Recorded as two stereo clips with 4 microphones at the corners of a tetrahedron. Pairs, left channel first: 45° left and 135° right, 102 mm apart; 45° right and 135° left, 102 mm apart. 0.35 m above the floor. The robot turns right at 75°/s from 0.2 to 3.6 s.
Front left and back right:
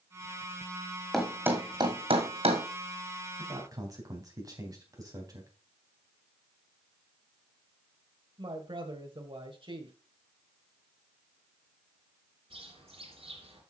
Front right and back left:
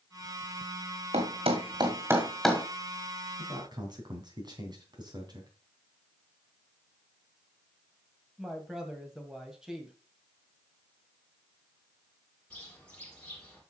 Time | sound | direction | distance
1.1 | a thud | 130° left | 1.5 m
3.4 | a man speaking | 160° left | 3 m
8.4 | a woman speaking | 140° right | 1.8 m
12.5 | a bird | 120° right | 3 m